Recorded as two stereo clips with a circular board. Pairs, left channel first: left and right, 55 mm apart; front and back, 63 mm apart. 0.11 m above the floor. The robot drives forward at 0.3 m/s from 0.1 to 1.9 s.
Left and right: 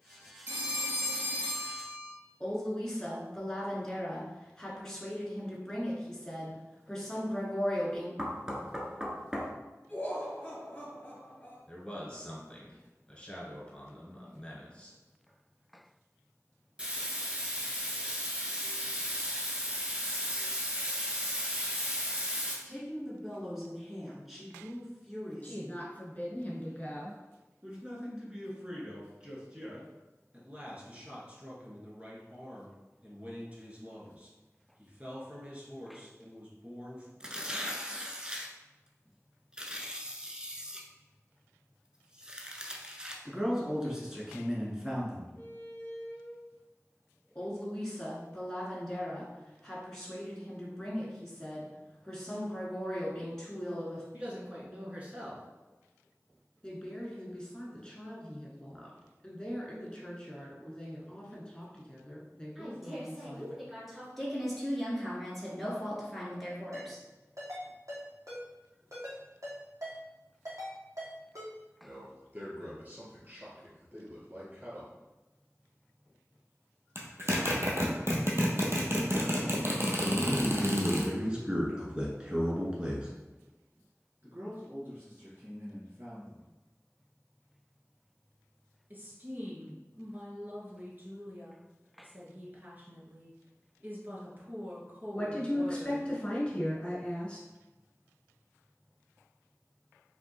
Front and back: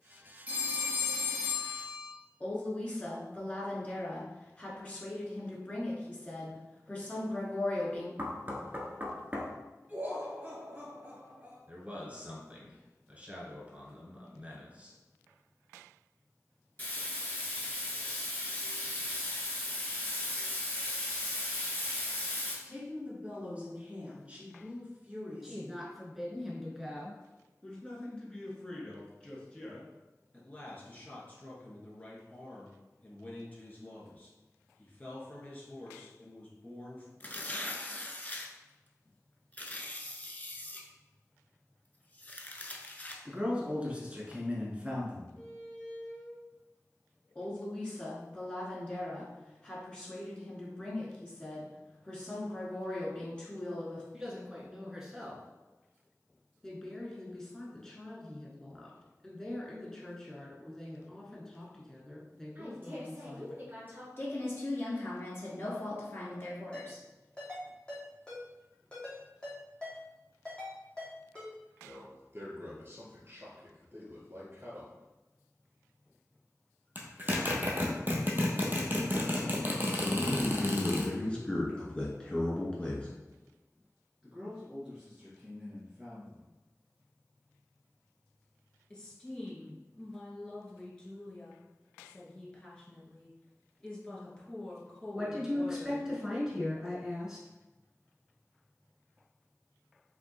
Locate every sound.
0.5 s a phone ringing: 120° right, 1.1 m; by 2.1 s 135° right, 1.4 m
2.4 s a woman speaking: 25° left, 1.3 m
8.2 s knocking: 155° right, 0.9 m
9.9 s laughter: 145° left, 1.3 m
11.7 s a man speaking: 140° left, 1.4 m
16.8 s frying: 35° right, 1.2 m
22.6 s a woman speaking: 165° right, 1.5 m
25.4 s a woman speaking: 95° left, 1.3 m
27.6 s a man speaking: 45° right, 1.5 m
30.3 s a man speaking: 40° right, 1.4 m
37.2 s tearing paper: 30° right, 0.6 m
43.2 s a man speaking: 150° right, 1.2 m
45.4 s a squeak: 60° left, 1.5 m
47.4 s a woman speaking: 30° left, 1.2 m
54.1 s a man speaking: 105° right, 1.4 m
56.6 s a woman speaking: 60° left, 1.1 m
62.5 s a woman speaking: 175° right, 1.5 m
64.2 s a woman speaking: 5° left, 1.7 m
66.7 s a ringtone: 75° right, 2 m
71.8 s a man speaking: 140° right, 1.9 m
77.0 s a zipper: 125° right, 1.0 m
80.0 s a man speaking: 45° right, 1.2 m
84.2 s a man speaking: 100° right, 1.8 m
88.9 s a woman speaking: 65° right, 1.3 m
95.2 s a woman speaking: 115° left, 1.4 m